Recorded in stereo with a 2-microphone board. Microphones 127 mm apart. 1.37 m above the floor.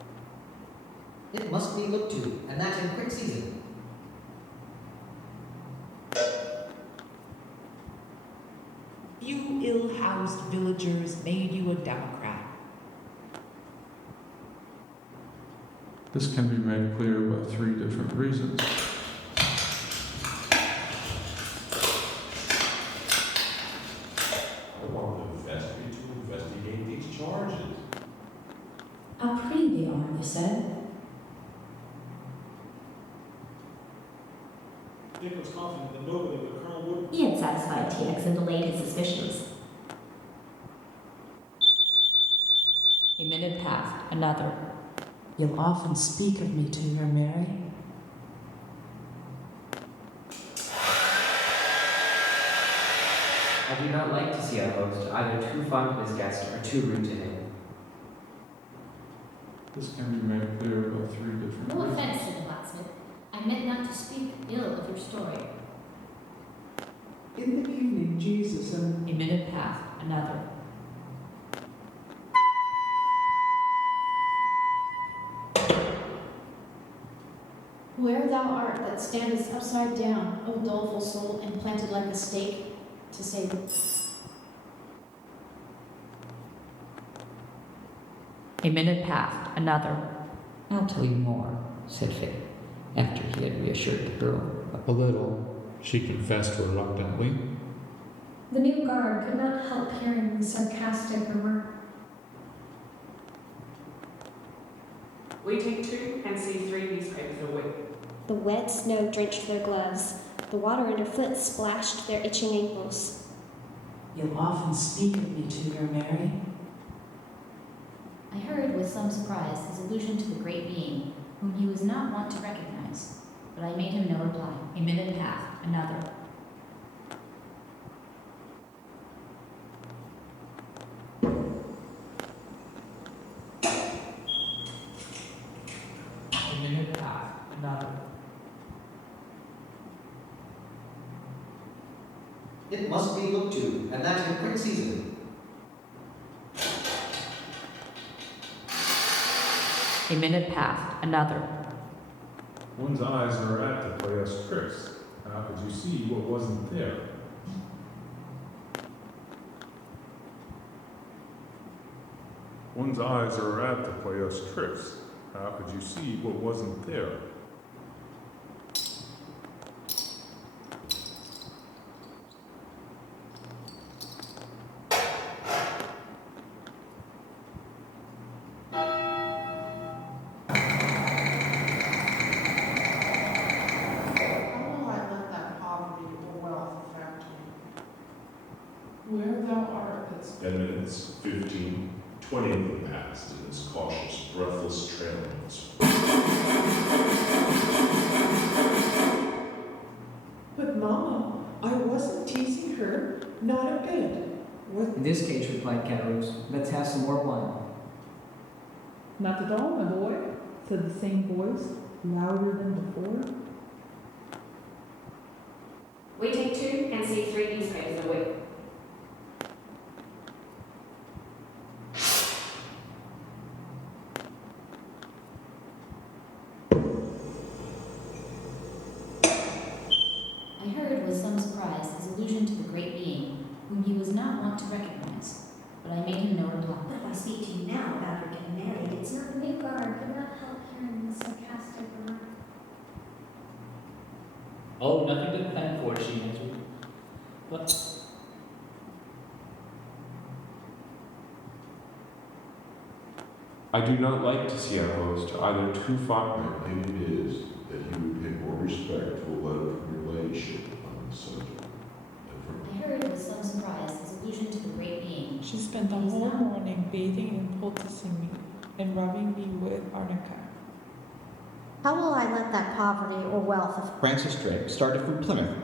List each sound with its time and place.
1.3 s a man speaking: 35° right (ahead or behind), 1.2 m; by 3.5 s 45° right (ahead or behind), 2.5 m
6.2 s a cowbell: 10° right (ahead or behind), 1.7 m
9.2 s a woman speaking: 70° left (ahead or behind), 0.6 m
16.1 s a man speaking: centre (ahead or behind), 0.7 m
18.6 s crumpling: 5° right (ahead or behind), 2 m
24.7 s a man speaking: 75° right (ahead or behind), 3 m
29.2 s a woman speaking: 40° left (ahead or behind), 1.7 m
35.2 s a man speaking: 65° right (ahead or behind), 2.5 m
37.1 s a woman speaking: 20° right (ahead or behind), 1.5 m
41.6 s an alarm: 40° right (ahead or behind), 3 m
43.2 s a woman speaking: 45° left (ahead or behind), 0.6 m
45.4 s a woman speaking: 30° left (ahead or behind), 0.6 m
50.3 s a hair dryer: 70° right (ahead or behind), 2.5 m
53.7 s a man speaking: 20° right (ahead or behind), 2 m
59.8 s a man speaking: 85° right, 1.2 m
61.7 s a woman speaking: 40° right (ahead or behind), 1.4 m
67.4 s a woman speaking: 40° left (ahead or behind), 1.1 m
69.1 s a woman speaking: 55° right (ahead or behind), 1.1 m
72.3 s a flute: 5° left (ahead or behind), 0.6 m
75.5 s a door slam: 55° left (ahead or behind), 0.6 m
78.0 s a woman speaking: 50° right (ahead or behind), 1.5 m
83.7 s a doorbell: 40° right (ahead or behind), 1.2 m
88.6 s a woman speaking: 10° right (ahead or behind), 0.5 m
90.7 s a man speaking: 45° right (ahead or behind), 0.7 m
94.9 s a man speaking: 85° left, 0.6 m
98.5 s a woman speaking: 55° right (ahead or behind), 2 m
105.4 s a woman speaking: 25° right (ahead or behind), 3 m
108.3 s a woman speaking: 50° left (ahead or behind), 0.6 m
114.2 s a woman speaking: 50° right (ahead or behind), 3 m
118.3 s a woman speaking: 10° right (ahead or behind), 1.4 m
124.8 s a woman speaking: 75° left (ahead or behind), 1.2 m
131.2 s a crack: 55° right (ahead or behind), 2 m
136.5 s a woman speaking: 35° right (ahead or behind), 1.7 m
142.7 s a man speaking: 60° right (ahead or behind), 3 m
146.5 s a rattle: 60° right (ahead or behind), 1.6 m
148.7 s sawing: 5° left (ahead or behind), 1.8 m
150.1 s a woman speaking: 10° right (ahead or behind), 0.6 m
152.8 s a man speaking: 35° right (ahead or behind), 1.2 m
157.4 s a snare drum: 80° right, 3 m
162.8 s a man speaking: 20° left (ahead or behind), 0.7 m
168.8 s a clink: 55° left (ahead or behind), 0.5 m
174.9 s a clink: 30° right (ahead or behind), 3 m
178.7 s a bell: 35° left (ahead or behind), 0.6 m
180.5 s typing on a keyboard: 5° left (ahead or behind), 1.3 m
184.5 s a woman speaking: 60° right (ahead or behind), 1.9 m
189.1 s a woman speaking: 55° right (ahead or behind), 2 m
190.4 s a man speaking: 70° right (ahead or behind), 2.5 m
195.8 s sawing: 50° right (ahead or behind), 1.0 m
200.6 s a woman speaking: 70° right (ahead or behind), 1.5 m
205.0 s a man speaking: 20° right (ahead or behind), 1.5 m
209.2 s a woman speaking: 60° right (ahead or behind), 0.5 m
216.2 s a woman speaking: 70° right (ahead or behind), 2.5 m
221.9 s a whoosh: 30° right (ahead or behind), 1.1 m
226.7 s a crack: 65° left (ahead or behind), 0.6 m
230.6 s a woman speaking: 45° left (ahead or behind), 1.2 m
236.9 s a woman speaking: 65° right (ahead or behind), 3 m
239.3 s a woman speaking: 50° right (ahead or behind), 2.5 m
244.8 s a man speaking: 45° left (ahead or behind), 1.3 m
247.7 s a rattle: 60° right (ahead or behind), 0.5 m
253.7 s a man speaking: 45° left (ahead or behind), 0.9 m
256.3 s a man speaking: 10° right (ahead or behind), 3 m
262.6 s a woman speaking: 55° left (ahead or behind), 1.4 m
265.4 s a woman speaking: 55° right (ahead or behind), 0.6 m
271.8 s a woman speaking: 30° right (ahead or behind), 0.6 m
274.0 s a man speaking: 50° right (ahead or behind), 0.6 m